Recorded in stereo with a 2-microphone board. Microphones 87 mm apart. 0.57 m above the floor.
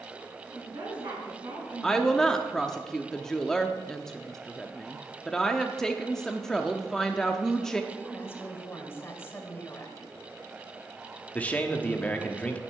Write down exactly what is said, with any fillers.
I will not prosecute the jeweler, answered Mister Redmain, but I have taken some trouble to find out who changed. The shame of the American drink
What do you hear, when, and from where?
0.5 s a woman speaking: 60° right (ahead or behind), 6 m; by 2.4 s 70° right (ahead or behind), 5.5 m
1.8 s a woman speaking: 5° left (ahead or behind), 0.7 m
7.9 s a woman speaking: 25° left (ahead or behind), 2 m
11.3 s a man speaking: 15° left (ahead or behind), 1.1 m